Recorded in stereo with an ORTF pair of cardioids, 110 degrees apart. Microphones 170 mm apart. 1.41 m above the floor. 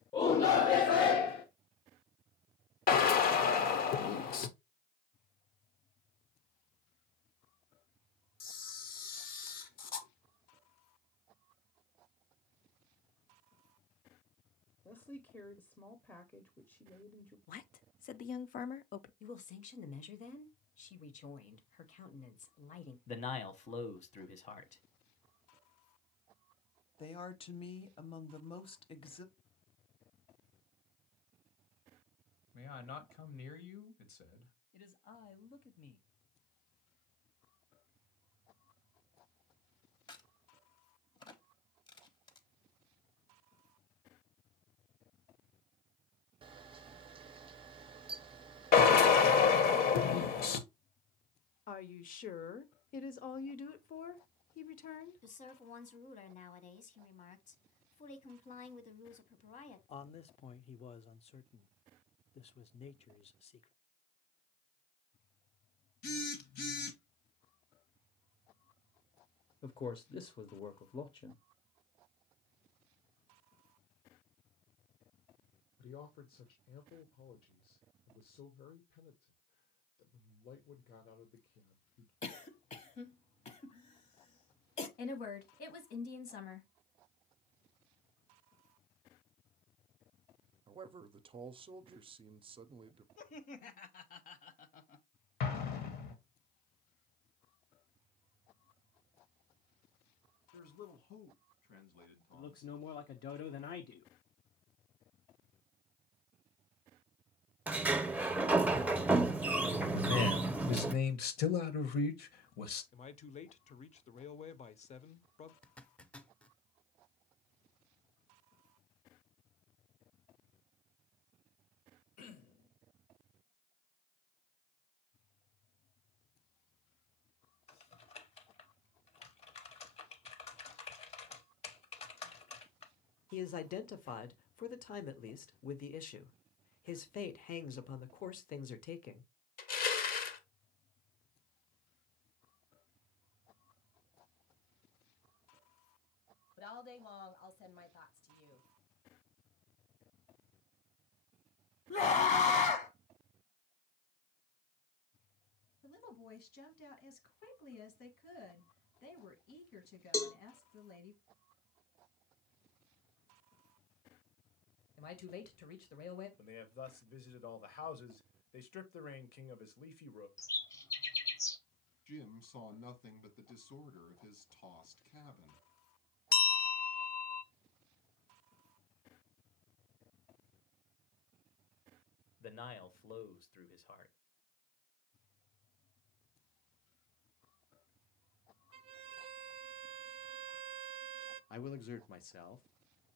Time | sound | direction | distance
0.1 | a shout | 25° left | 0.7 m
2.9 | a drill | 60° left | 0.8 m
8.4 | a camera shutter | 65° left | 0.9 m
14.8 | a woman speaking | 10° left | 0.7 m
17.5 | a woman speaking | 55° left | 0.6 m
19.2 | a woman speaking | 45° left | 0.9 m
23.1 | a man speaking | 45° left | 0.9 m
27.0 | a woman speaking | 35° left | 0.8 m
32.5 | a man speaking | 70° left | 1.3 m
34.7 | a man speaking | 55° left | 1.1 m
40.1 | a crack | 25° left | 0.8 m
46.4 | a camera shutter | 30° right | 0.6 m
48.7 | a drill | 60° left | 1.0 m
51.7 | a woman speaking | 55° left | 0.8 m
55.2 | a woman speaking | 45° left | 1.0 m
59.9 | a man speaking | 40° left | 0.6 m
66.0 | a phone buzzing | 65° left | 1.3 m
69.6 | a man speaking | 30° left | 0.7 m
75.8 | a man speaking | 60° left | 0.9 m
82.2 | a cough | 45° left | 0.9 m
85.0 | a woman speaking | 70° left | 1.4 m
90.7 | a man speaking | 30° right | 0.5 m
93.2 | laughter | 55° left | 1.0 m
95.4 | an explosion | 65° left | 1.2 m
100.5 | a man speaking | 65° left | 1.3 m
102.3 | a man speaking | 65° left | 0.7 m
107.7 | a sliding door | 10° right | 0.7 m
109.9 | a man speaking | 65° left | 1.2 m
112.9 | a man speaking | 40° left | 0.7 m
115.6 | a zipper | 5° left | 0.6 m
122.2 | throat clearing | 60° left | 1.0 m
127.7 | typing on a keyboard | 40° left | 0.8 m
133.3 | a man speaking | 55° left | 0.8 m
139.6 | crushing | 60° left | 0.9 m
146.6 | a woman speaking | 65° left | 1.3 m
151.9 | a scream | 55° left | 1.1 m
155.8 | a woman speaking | 70° left | 1.5 m
160.1 | a cowbell | 20° left | 0.6 m
165.0 | a man speaking | 65° left | 1.1 m
166.4 | a man speaking | 65° left | 1.1 m
170.4 | a bird | 20° left | 0.7 m
172.1 | a man speaking | 60° left | 1.3 m
176.3 | a bell | 65° left | 0.7 m
182.4 | a man speaking | 55° left | 0.9 m
188.7 | a violin | 35° right | 0.5 m
191.5 | a man speaking | 60° left | 0.7 m